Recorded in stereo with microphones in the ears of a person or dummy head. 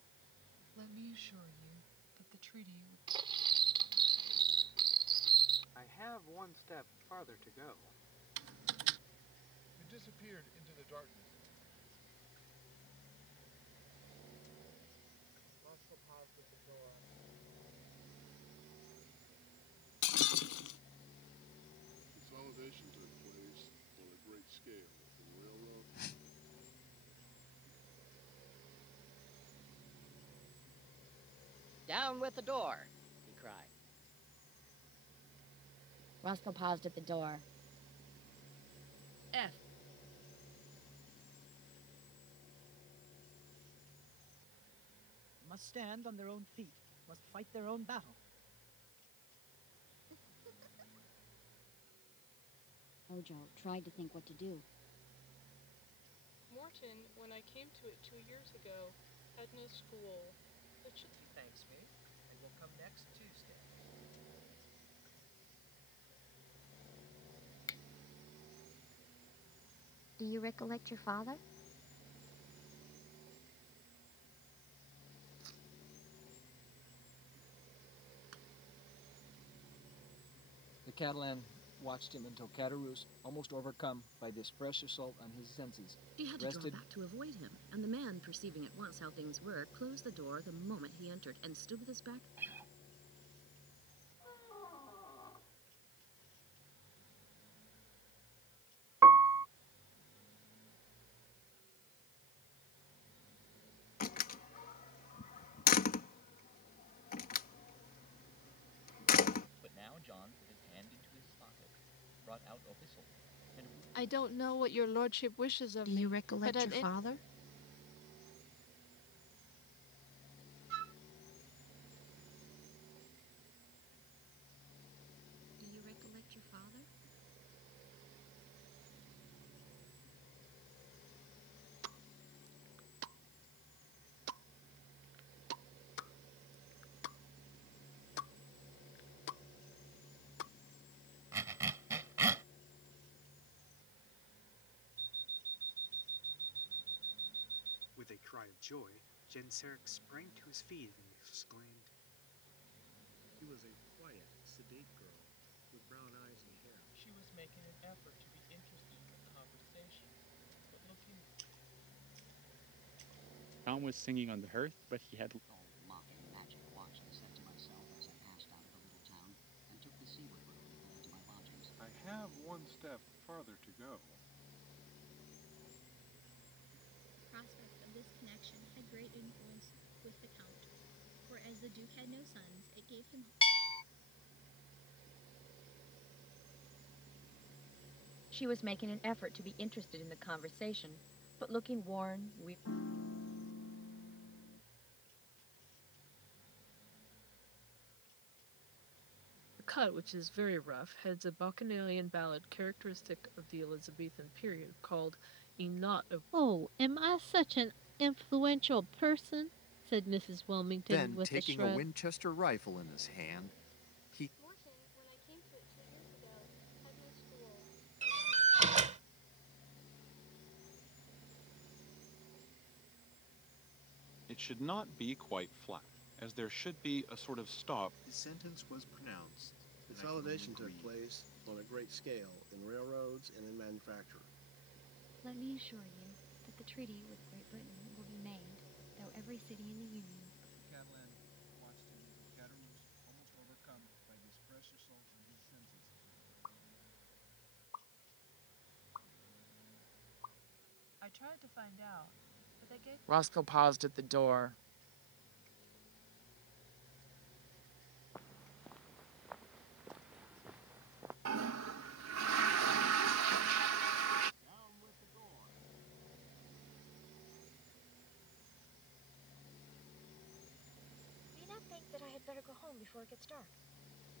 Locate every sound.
0.8 s a woman speaking: 70° right (ahead or behind); by 3.0 s 75° right (ahead or behind)
3.1 s cutlery clinking: 30° right (ahead or behind)
5.8 s a man speaking: 20° left (ahead or behind)
8.4 s typing on a keyboard: 65° right (ahead or behind)
9.8 s a man speaking: 5° right (ahead or behind)
15.6 s a woman speaking: 55° right (ahead or behind)
20.0 s breaking glass: 65° left (ahead or behind)
22.1 s a man speaking: 50° right (ahead or behind)
25.9 s a whoosh: 60° left (ahead or behind)
31.9 s a man speaking: centre (ahead or behind)
36.2 s a woman speaking: 30° right (ahead or behind)
39.3 s a woman speaking: 70° right (ahead or behind)
45.4 s a man speaking: 35° right (ahead or behind)
50.1 s a giggle: 85° right
53.1 s a woman speaking: 35° left (ahead or behind)
56.5 s a woman speaking: 30° left (ahead or behind)
61.2 s a man speaking: 70° right (ahead or behind)
67.7 s a finger snap: 15° left (ahead or behind)
70.2 s a woman speaking: 20° left (ahead or behind)
75.4 s tearing paper: 85° right
78.3 s chopping: 80° right
80.9 s a man speaking: 30° left (ahead or behind)
86.2 s a woman speaking: 70° right (ahead or behind)
92.4 s a guitar: 15° right (ahead or behind)
94.2 s a squeak: 25° left (ahead or behind)
99.0 s a piano: 10° right (ahead or behind)
104.0 s a door slam: 45° left (ahead or behind)
109.6 s a man speaking: 5° right (ahead or behind)
114.0 s a woman speaking: 55° left (ahead or behind)
115.8 s a woman speaking: 65° left (ahead or behind)
120.7 s a flute: 60° right (ahead or behind)
125.6 s a woman speaking: 55° right (ahead or behind)
131.8 s a pop: 80° right
136.0 s a pop: 65° left (ahead or behind)
141.3 s a zipper: 20° right (ahead or behind)
145.0 s an alarm clock: 40° right (ahead or behind)
148.0 s a man speaking: 70° left (ahead or behind)
153.4 s a man speaking: 45° right (ahead or behind)
156.9 s a woman speaking: 35° left (ahead or behind)
161.4 s a splash: 70° right (ahead or behind)
163.7 s a man speaking: 35° right (ahead or behind)
165.5 s a man speaking: 30° right (ahead or behind)
171.8 s a man speaking: 5° left (ahead or behind)
177.2 s a woman speaking: 65° right (ahead or behind)
183.4 s a bell: 30° left (ahead or behind)
188.3 s a woman speaking: 10° left (ahead or behind)
192.7 s a piano: 80° left
199.6 s a woman speaking: 85° right
206.3 s a woman speaking: 35° right (ahead or behind)
210.9 s a man speaking: 55° left (ahead or behind)
214.4 s a woman speaking: 30° left (ahead or behind)
218.0 s a door slam: 30° right (ahead or behind)
224.3 s a man speaking: 10° left (ahead or behind)
228.1 s a man speaking: 85° left
229.9 s a man speaking: 75° right (ahead or behind)
235.2 s a woman speaking: 10° right (ahead or behind)
240.6 s a man speaking: 65° right (ahead or behind)
246.4 s a pop: 65° left (ahead or behind)
251.0 s a woman speaking: 75° right (ahead or behind)
253.1 s a woman speaking: 65° right (ahead or behind)
258.1 s footsteps: 15° left (ahead or behind); by 261.1 s 10° right (ahead or behind)
261.2 s a toilet flushing: 85° right
264.4 s a man speaking: 30° right (ahead or behind)
271.4 s a woman speaking: 10° left (ahead or behind)